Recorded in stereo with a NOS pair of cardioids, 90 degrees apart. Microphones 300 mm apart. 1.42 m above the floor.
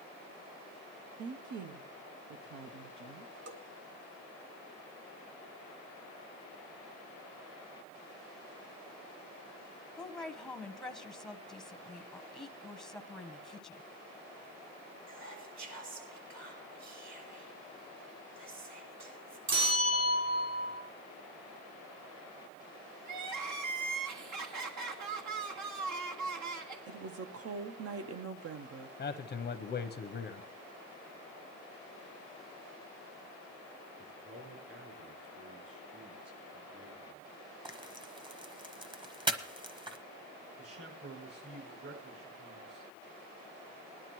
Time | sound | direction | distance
1.2 | a woman speaking | 65° right | 0.9 m
3.5 | a bell | 55° right | 1.5 m
10.0 | a woman speaking | straight ahead | 0.9 m
15.1 | whispering | 60° right | 6.5 m
19.5 | a bell | 60° right | 3 m
23.0 | crying | 70° right | 1.7 m
26.9 | a woman speaking | 50° right | 0.9 m
29.0 | a man speaking | 30° left | 0.7 m
34.0 | a man speaking | 50° right | 4.5 m
37.6 | frying | 15° right | 1.1 m
40.6 | a man speaking | 50° right | 6 m